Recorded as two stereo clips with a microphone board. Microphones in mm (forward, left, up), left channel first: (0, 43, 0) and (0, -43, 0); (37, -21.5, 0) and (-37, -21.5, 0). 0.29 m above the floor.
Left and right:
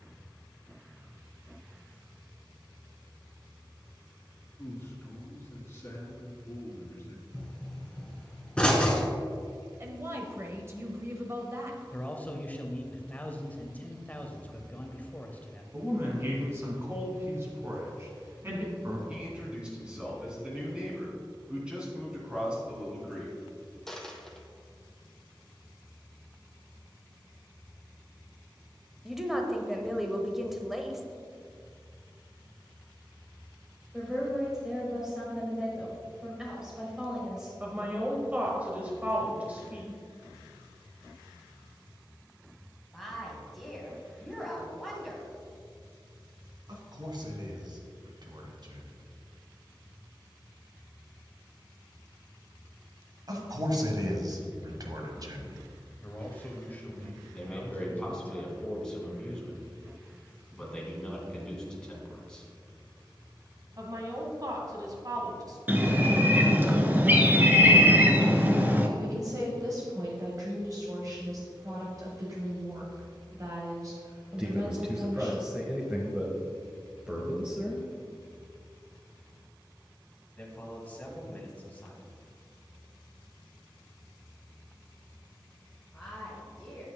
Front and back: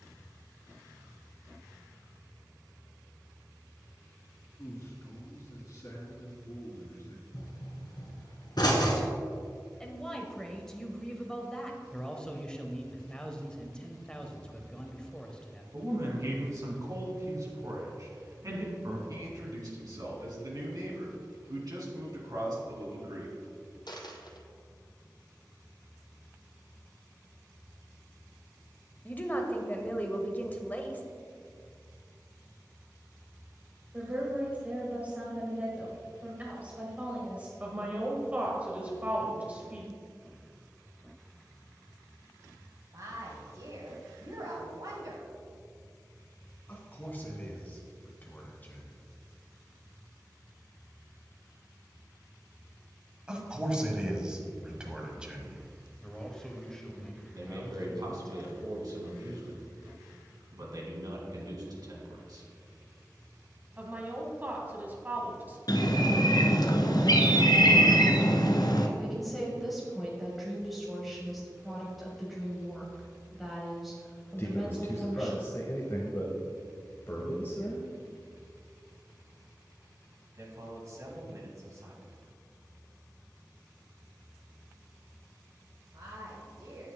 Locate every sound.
4.6 s a man speaking: 35° left, 2.5 m
7.3 s a pop: 15° left, 1.5 m
9.8 s a woman speaking: 75° right, 1.1 m
11.9 s a man speaking: 60° left, 0.9 m
15.7 s a man speaking: 145° right, 2.5 m
19.1 s a man speaking: 165° right, 3 m
23.9 s a dropped coin: 5° left, 1.1 m
29.1 s a woman speaking: 5° right, 0.9 m
33.9 s a woman speaking: 160° right, 1.5 m
37.6 s a woman speaking: 140° right, 1.2 m
42.9 s a woman speaking: straight behind, 2.5 m
46.7 s a man speaking: 65° right, 2 m
53.3 s a man speaking: 105° right, 1.5 m
56.0 s a man speaking: 70° left, 1.2 m
57.4 s a man speaking: 170° left, 2.5 m
63.8 s a woman speaking: 120° right, 1.8 m
65.7 s a bird: 20° right, 0.9 m
69.0 s a woman speaking: 90° right, 1.5 m
74.4 s a man speaking: 20° right, 1.3 m
80.4 s a man speaking: 155° left, 2 m
85.9 s a woman speaking: straight behind, 3 m